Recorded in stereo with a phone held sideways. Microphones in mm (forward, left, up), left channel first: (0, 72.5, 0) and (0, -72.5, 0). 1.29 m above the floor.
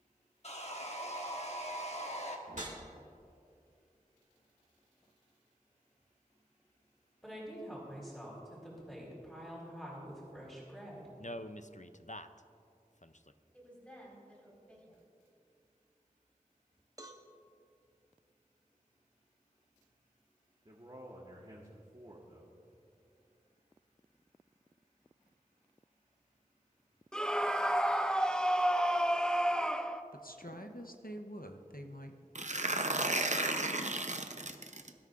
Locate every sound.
0.4 s sawing: 50° left (ahead or behind), 1.2 m
2.5 s a whoosh: 60° right (ahead or behind), 2 m
7.2 s a woman speaking: 10° left (ahead or behind), 3.5 m
11.2 s a man speaking: 55° left (ahead or behind), 0.5 m
13.5 s a woman speaking: 10° left (ahead or behind), 4.5 m
17.0 s a cowbell: 25° right (ahead or behind), 0.9 m
20.6 s a man speaking: 35° right (ahead or behind), 1.4 m
27.1 s a scream: 5° left (ahead or behind), 0.6 m
30.1 s a woman speaking: 85° left, 0.9 m
32.4 s tearing paper: 55° right (ahead or behind), 0.6 m